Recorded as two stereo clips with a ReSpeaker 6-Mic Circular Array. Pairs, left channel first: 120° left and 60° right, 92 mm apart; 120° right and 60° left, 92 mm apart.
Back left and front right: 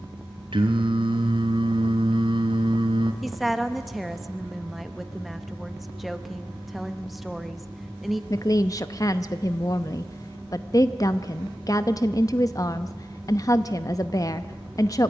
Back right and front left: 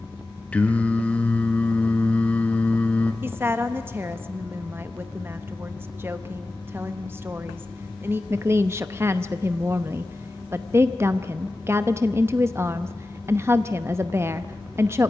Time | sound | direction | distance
0.5 | singing | 45° right | 1.5 m
3.2 | a woman speaking | 25° left | 1.0 m
8.3 | a woman speaking | 105° left | 0.7 m